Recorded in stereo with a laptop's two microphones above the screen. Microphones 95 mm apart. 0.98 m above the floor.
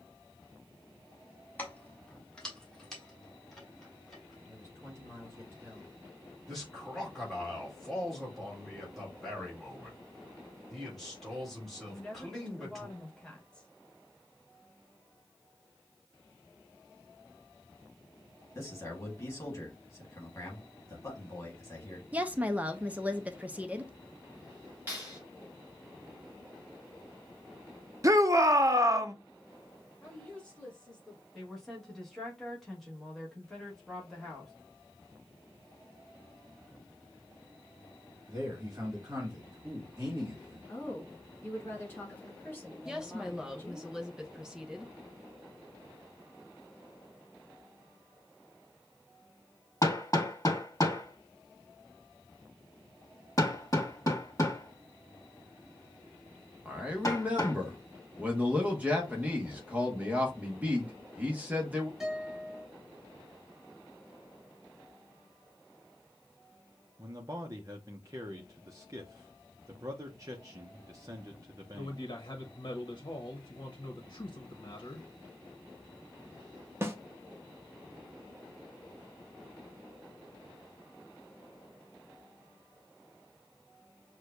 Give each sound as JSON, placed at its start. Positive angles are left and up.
{"t": 1.6, "sound": "keys jangling", "side_deg": 20, "distance_m": 0.7}
{"t": 4.5, "sound": "a man speaking", "side_deg": -25, "distance_m": 2.5}
{"t": 6.5, "sound": "a man speaking", "side_deg": 0, "distance_m": 1.9}
{"t": 11.9, "sound": "a woman speaking", "side_deg": 10, "distance_m": 1.0}
{"t": 18.6, "sound": "a man speaking", "side_deg": 30, "distance_m": 1.4}
{"t": 22.1, "sound": "a woman speaking", "side_deg": -15, "distance_m": 0.6}
{"t": 24.9, "sound": "a clap", "side_deg": -20, "distance_m": 2.5}
{"t": 28.0, "sound": "a shout", "side_deg": -35, "distance_m": 0.7}
{"t": 30.0, "sound": "a woman speaking", "side_deg": 10, "distance_m": 2.0}
{"t": 31.3, "sound": "a woman speaking", "side_deg": 5, "distance_m": 1.4}
{"t": 38.3, "sound": "a man speaking", "side_deg": -25, "distance_m": 1.8}
{"t": 40.7, "sound": "a woman speaking", "side_deg": 20, "distance_m": 1.6}
{"t": 42.9, "sound": "a woman speaking", "side_deg": -5, "distance_m": 0.6}
{"t": 49.8, "sound": "hammering", "side_deg": 35, "distance_m": 1.7}
{"t": 56.6, "sound": "a man speaking", "side_deg": -15, "distance_m": 0.9}
{"t": 62.0, "sound": "a guitar", "side_deg": -5, "distance_m": 2.0}
{"t": 67.0, "sound": "a man speaking", "side_deg": -35, "distance_m": 0.6}
{"t": 71.7, "sound": "a man speaking", "side_deg": 50, "distance_m": 1.1}
{"t": 76.8, "sound": "a snare drum", "side_deg": -30, "distance_m": 0.5}